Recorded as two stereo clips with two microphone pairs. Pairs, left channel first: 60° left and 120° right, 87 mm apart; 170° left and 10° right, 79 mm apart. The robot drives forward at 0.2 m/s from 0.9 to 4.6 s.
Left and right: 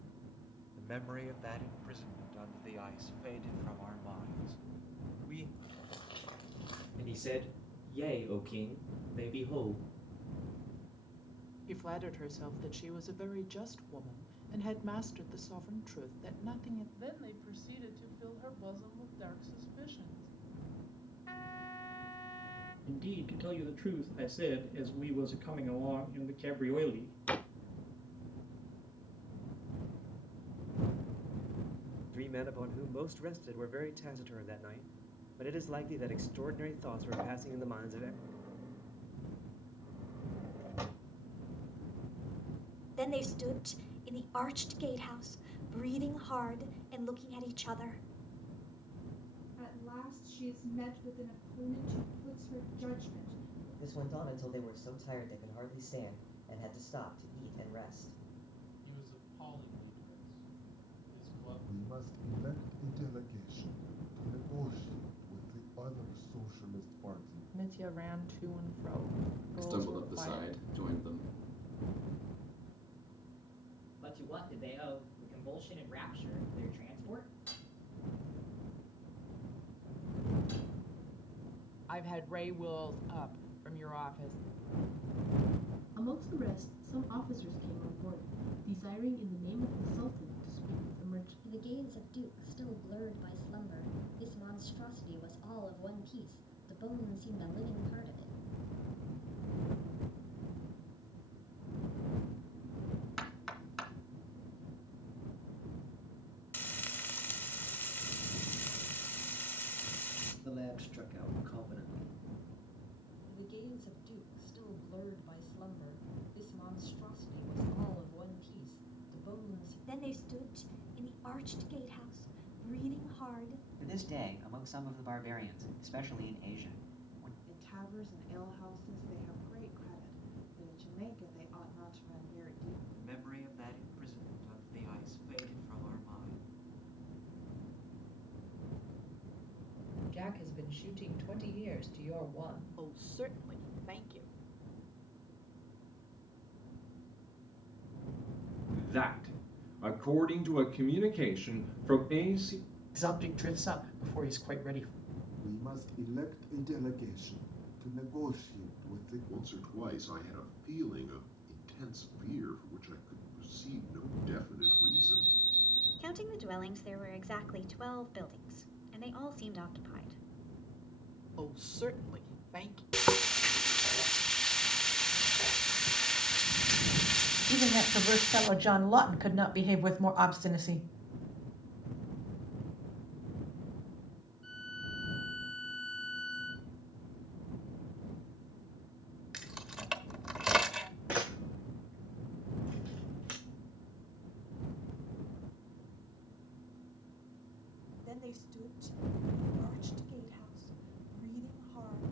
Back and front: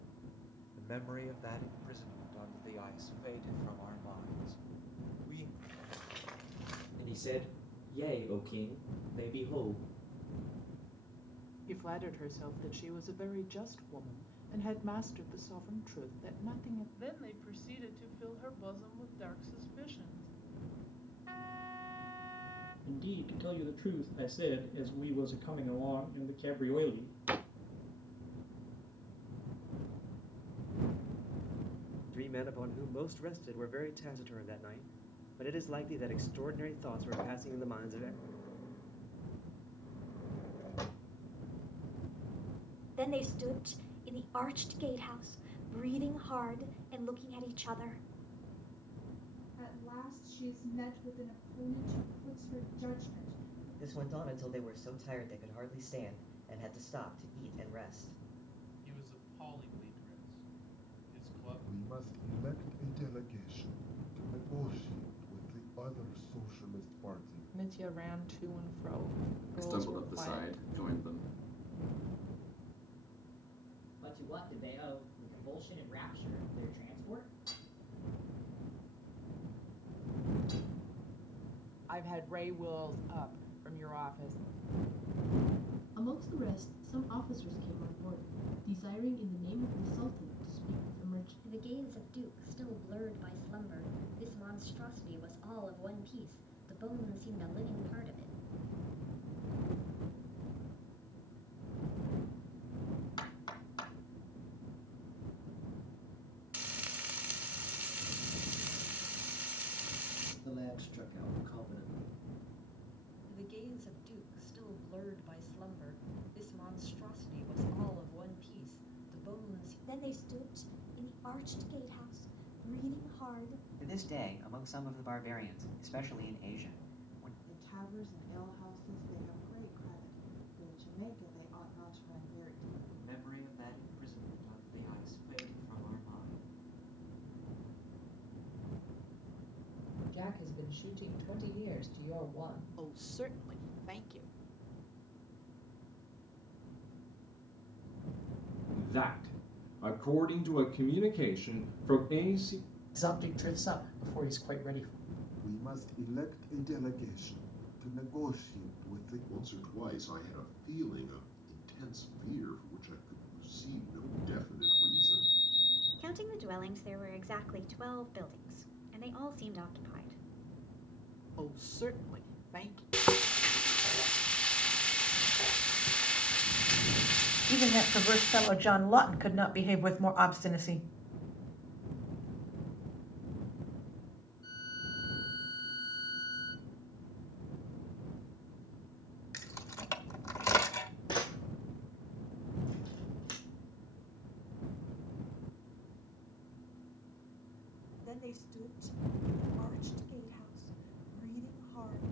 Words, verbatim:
The memory of that imprisonment under the ice faded from our minds. We... And he said, Yea, O king, they behold. He flattered herself that she was a very just woman, and had mastered the sovereign truth that nothing... Then they proceeded to fill her bosom with dark suspicions. Indeed, to tell you the truth, I said, as we was a-coming along in the cabriolet, Three men upon whom most rested were very taciturn that night, but it is likely that extraordinary thoughts were passing in the minds of... Then they stood in the arched gatehouse, breathing hard and looking at each other. At last she is met with an opponent who puts her judgment. This went on until they were so tired they could hardly stand, and had to stop to eat and rest. He was appallingly dressed. His clothes... We must elect a delegation to negotiate with the other socialist party. Mitya ran to and fro. I stumbled up the side, joined them. But to what did they owe the convulsion and rapture of their transport? I've had Ray Wills up from your office. Amongst the rest, some officers came on board, desiring in the name of the Sultan to speak with the merchant. In the gaze of Duke, still blurred by slumber, this monstrosity was all of one piece. The bone seemed a living part of it. The lad struck out confidently. In the gaze of Duke, still blurred by slumber, this monstrosity was all of one piece. The bones... Then they stood in the arched gatehouse, breathing hard. To this day, among some of the barbarians, especially in Asia, when in taverns and alehouses they have great credit, but in Jamaica they ought not to run near it deep. The memory of that imprisonment under the ice faded from our mind. Jack has been shooting twenty years to your one. Oh, certainly. Thank you. That, according to a communication from A C... His object drifts up before he's quite ready. We must elect a delegation to negotiate with the... Once or twice I had a feeling of intense fear for which I could perceive no definite reason. Counting the dwellings, there were exactly twelve buildings, and they all seemed occupied. Oh, certainly. Thank you. Even that perverse fellow John Lawton could not behave with more obstinacy. Then they stood in the arched gatehouse, breathing hard.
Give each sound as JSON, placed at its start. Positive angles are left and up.
{"t": 0.8, "sound": "a man speaking", "azimuth_deg": 160, "distance_m": 1.1}
{"t": 5.5, "sound": "footsteps", "azimuth_deg": 60, "distance_m": 1.3}
{"t": 7.0, "sound": "a man speaking", "azimuth_deg": 145, "distance_m": 5.5}
{"t": 11.7, "sound": "a woman speaking", "azimuth_deg": 145, "distance_m": 1.3}
{"t": 16.9, "sound": "a woman speaking", "azimuth_deg": -120, "distance_m": 1.7}
{"t": 21.3, "sound": "a trumpet", "azimuth_deg": 25, "distance_m": 0.8}
{"t": 22.9, "sound": "a man speaking", "azimuth_deg": 165, "distance_m": 5.5}
{"t": 27.3, "sound": "a door slam", "azimuth_deg": 20, "distance_m": 0.5}
{"t": 32.1, "sound": "a man speaking", "azimuth_deg": -155, "distance_m": 1.1}
{"t": 37.1, "sound": "a sliding door", "azimuth_deg": -165, "distance_m": 1.5}
{"t": 43.0, "sound": "a woman speaking", "azimuth_deg": -20, "distance_m": 1.0}
{"t": 49.6, "sound": "a woman speaking", "azimuth_deg": 130, "distance_m": 4.0}
{"t": 53.8, "sound": "a man speaking", "azimuth_deg": 75, "distance_m": 1.6}
{"t": 58.8, "sound": "a man speaking", "azimuth_deg": 75, "distance_m": 3.0}
{"t": 61.7, "sound": "a man speaking", "azimuth_deg": -115, "distance_m": 1.8}
{"t": 67.5, "sound": "a woman speaking", "azimuth_deg": -90, "distance_m": 1.3}
{"t": 69.6, "sound": "a man speaking", "azimuth_deg": -150, "distance_m": 3.0}
{"t": 74.0, "sound": "a man speaking", "azimuth_deg": 145, "distance_m": 5.0}
{"t": 77.5, "sound": "hammering", "azimuth_deg": 135, "distance_m": 7.0}
{"t": 81.9, "sound": "a woman speaking", "azimuth_deg": 0, "distance_m": 0.9}
{"t": 86.0, "sound": "a woman speaking", "azimuth_deg": -170, "distance_m": 5.0}
{"t": 91.4, "sound": "a woman speaking", "azimuth_deg": 60, "distance_m": 2.5}
{"t": 103.2, "sound": "knocking", "azimuth_deg": 150, "distance_m": 2.5}
{"t": 106.5, "sound": "frying", "azimuth_deg": 30, "distance_m": 0.9}
{"t": 110.4, "sound": "a man speaking", "azimuth_deg": 165, "distance_m": 5.5}
{"t": 113.3, "sound": "a woman speaking", "azimuth_deg": 85, "distance_m": 2.5}
{"t": 119.9, "sound": "a woman speaking", "azimuth_deg": 140, "distance_m": 2.0}
{"t": 123.8, "sound": "a man speaking", "azimuth_deg": -155, "distance_m": 3.0}
{"t": 127.5, "sound": "a woman speaking", "azimuth_deg": 150, "distance_m": 5.0}
{"t": 132.9, "sound": "a man speaking", "azimuth_deg": 155, "distance_m": 4.0}
{"t": 135.4, "sound": "a finger snap", "azimuth_deg": 75, "distance_m": 1.1}
{"t": 140.1, "sound": "a woman speaking", "azimuth_deg": 150, "distance_m": 7.0}
{"t": 142.8, "sound": "a woman speaking", "azimuth_deg": -110, "distance_m": 0.8}
{"t": 148.8, "sound": "a man speaking", "azimuth_deg": 160, "distance_m": 4.5}
{"t": 152.9, "sound": "a man speaking", "azimuth_deg": 165, "distance_m": 3.0}
{"t": 155.4, "sound": "a man speaking", "azimuth_deg": -155, "distance_m": 3.0}
{"t": 159.3, "sound": "a man speaking", "azimuth_deg": -175, "distance_m": 4.5}
{"t": 164.6, "sound": "a fire alarm", "azimuth_deg": 175, "distance_m": 5.0}
{"t": 166.0, "sound": "a woman speaking", "azimuth_deg": -5, "distance_m": 0.9}
{"t": 171.4, "sound": "a woman speaking", "azimuth_deg": 180, "distance_m": 1.4}
{"t": 172.9, "sound": "frying", "azimuth_deg": 130, "distance_m": 0.5}
{"t": 177.5, "sound": "a woman speaking", "azimuth_deg": -135, "distance_m": 1.8}
{"t": 184.4, "sound": "a violin", "azimuth_deg": 145, "distance_m": 0.7}
{"t": 189.3, "sound": "keys jangling", "azimuth_deg": 160, "distance_m": 1.0}
{"t": 191.1, "sound": "a camera shutter", "azimuth_deg": 165, "distance_m": 5.5}
{"t": 198.1, "sound": "a woman speaking", "azimuth_deg": -150, "distance_m": 1.8}